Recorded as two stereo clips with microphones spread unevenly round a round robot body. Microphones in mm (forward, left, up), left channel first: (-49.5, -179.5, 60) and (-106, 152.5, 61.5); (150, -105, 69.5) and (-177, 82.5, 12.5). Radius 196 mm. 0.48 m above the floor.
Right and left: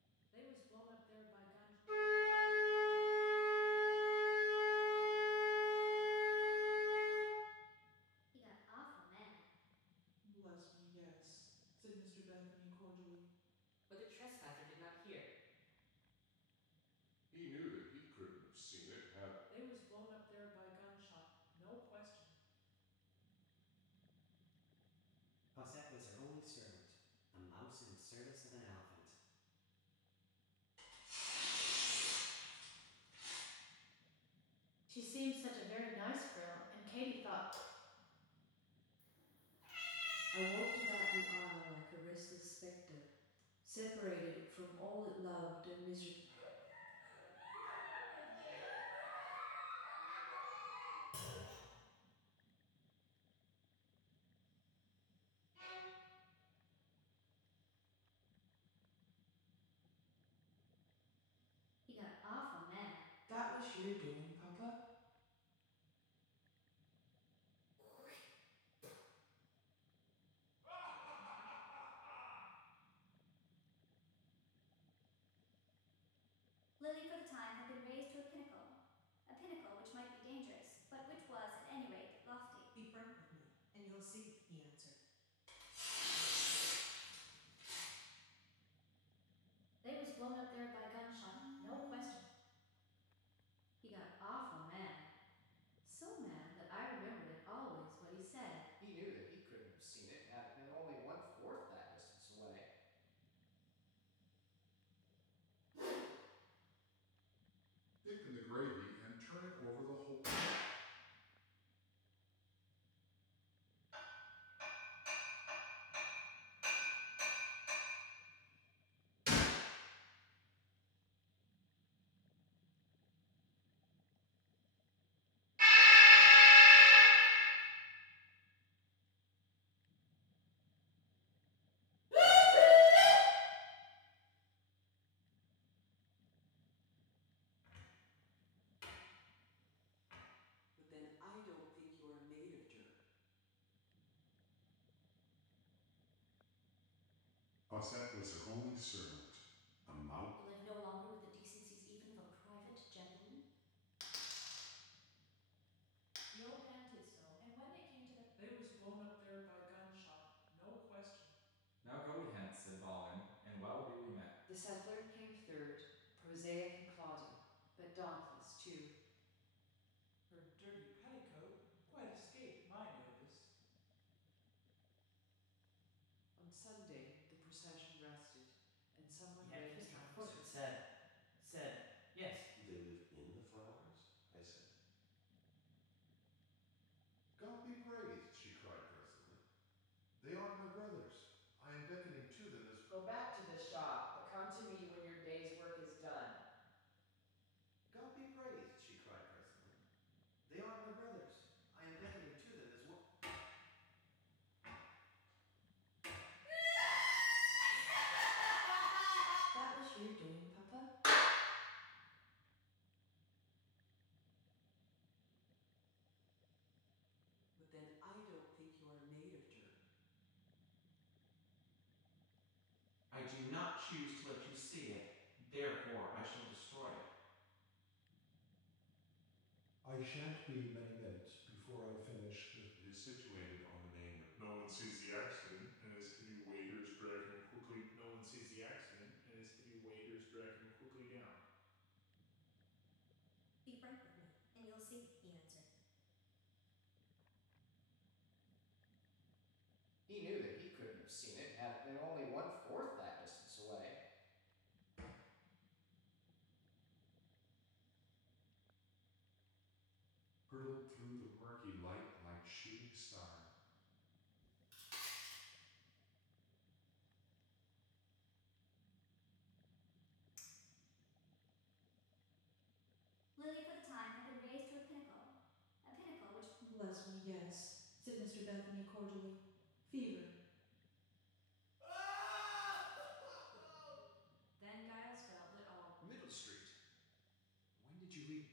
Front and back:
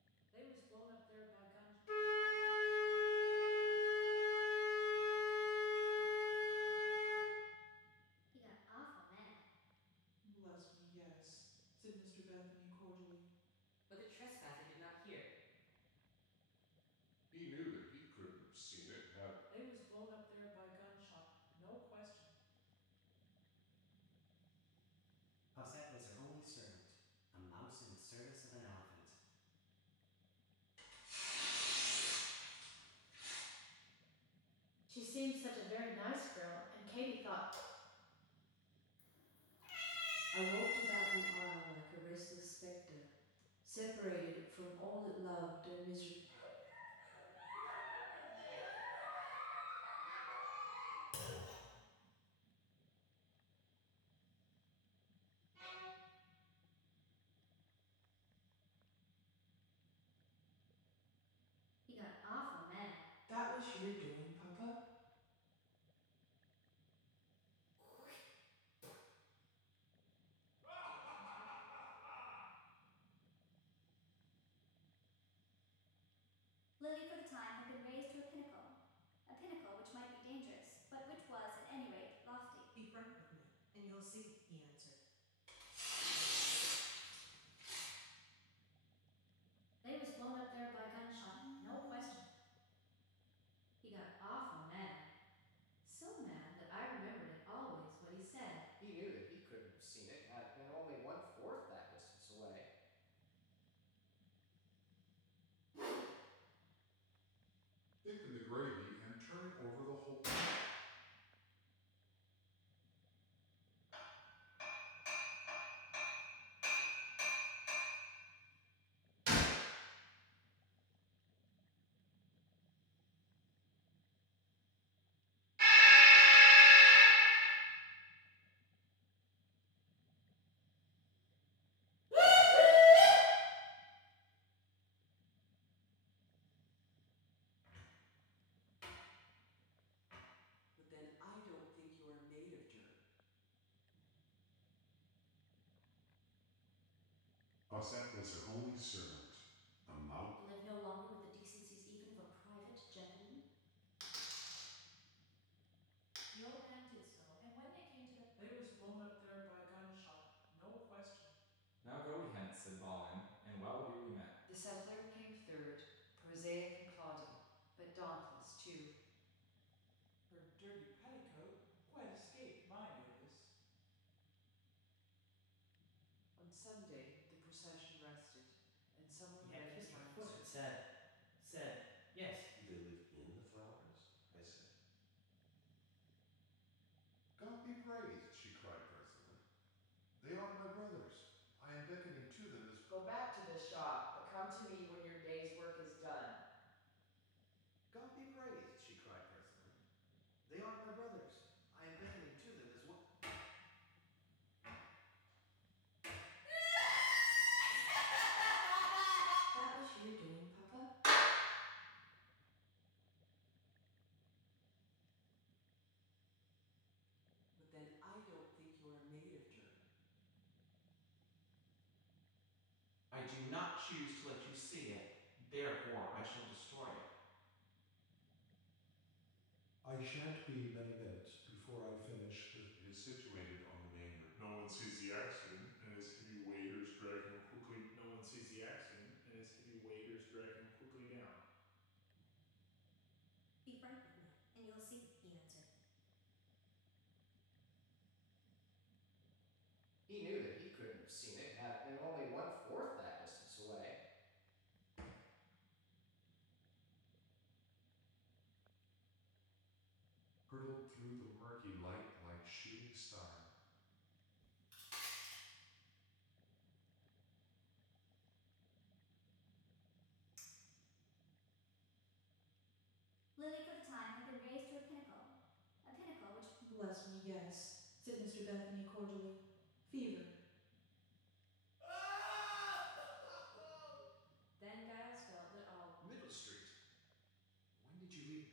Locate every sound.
0.3 s a woman speaking: 125° right, 0.9 m; by 1.8 s 150° left, 0.8 m
1.9 s a flute: 10° left, 0.8 m
8.3 s a woman speaking: 85° right, 0.9 m
10.2 s a woman speaking: 35° left, 1.2 m
13.9 s a man speaking: 20° left, 1.1 m
17.3 s a man speaking: 25° left, 0.8 m
19.5 s a woman speaking: 90° right, 0.8 m
25.6 s a man speaking: 35° right, 0.7 m
30.8 s tearing paper: 40° left, 1.8 m
34.9 s a woman speaking: 110° right, 0.7 m
37.5 s a splash: 150° right, 1.0 m
39.0 s a cat meowing: 10° left, 0.6 m
40.3 s a woman speaking: 145° left, 1.0 m
46.2 s a giggle: 150° left, 1.3 m
51.1 s a clunk: straight ahead, 0.5 m
55.5 s a violin: 110° left, 1.3 m
61.9 s a woman speaking: 160° left, 0.9 m
63.3 s a woman speaking: 55° left, 1.5 m
67.8 s throat clearing: 30° left, 1.6 m
70.6 s laughter: 65° left, 1.9 m
76.8 s a woman speaking: 70° right, 0.8 m
82.8 s a woman speaking: 160° right, 1.8 m
85.5 s tearing paper: 155° right, 1.5 m
89.8 s a woman speaking: 35° left, 1.8 m
91.2 s a phone buzzing: 65° left, 0.6 m
93.8 s a woman speaking: 165° right, 1.0 m
98.8 s a man speaking: 65° left, 0.8 m
105.7 s a whoosh: 55° left, 1.4 m
108.0 s a man speaking: 95° left, 1.6 m
110.2 s a gunshot: 15° left, 1.6 m
113.9 s hammering: 35° left, 1.3 m
119.3 s a door slam: 165° left, 1.0 m
125.6 s an alarm: 145° left, 0.7 m
132.1 s a scream: 110° right, 1.1 m
137.6 s a cupboard door: 120° right, 0.9 m
140.8 s a woman speaking: 10° left, 0.7 m
147.7 s a man speaking: 175° left, 0.7 m
150.4 s a woman speaking: 95° right, 0.9 m
154.0 s a dropped coin: 150° right, 0.7 m
156.3 s a woman speaking: 175° left, 1.9 m
158.4 s a woman speaking: 120° right, 1.5 m
161.8 s a man speaking: 75° left, 1.0 m
164.5 s a woman speaking: 35° right, 0.8 m
170.3 s a woman speaking: 115° right, 1.2 m
176.4 s a woman speaking: 120° right, 0.8 m
179.4 s a man speaking: 90° left, 1.1 m
182.6 s a man speaking: 165° right, 1.1 m
187.4 s a man speaking: 5° left, 0.9 m
192.9 s a woman speaking: 20° left, 1.6 m
197.9 s a man speaking: 60° left, 1.0 m
201.9 s a cupboard door: 115° left, 0.9 m
206.4 s crying: 15° left, 0.6 m
209.5 s a woman speaking: 165° left, 1.7 m
211.0 s a clap: 175° left, 1.8 m
217.6 s a woman speaking: 120° right, 1.4 m
223.1 s a woman speaking: 95° left, 1.5 m
229.8 s a man speaking: 15° left, 1.2 m
232.8 s a man speaking: 85° right, 0.7 m
234.3 s a man speaking: 70° left, 1.9 m
237.9 s a man speaking: 45° left, 0.9 m
243.7 s a woman speaking: 70° right, 0.8 m
250.1 s a man speaking: 130° left, 1.2 m
255.0 s a thud: 45° left, 1.6 m
260.5 s a man speaking: 35° right, 1.0 m
264.4 s a crack: 80° left, 1.2 m
270.4 s a clink: 145° right, 0.7 m
273.4 s a woman speaking: 85° right, 1.0 m
276.6 s a woman speaking: 140° left, 1.0 m
281.8 s crying: 175° left, 1.7 m
284.6 s a woman speaking: 85° left, 0.8 m
286.0 s a man speaking: 150° right, 0.8 m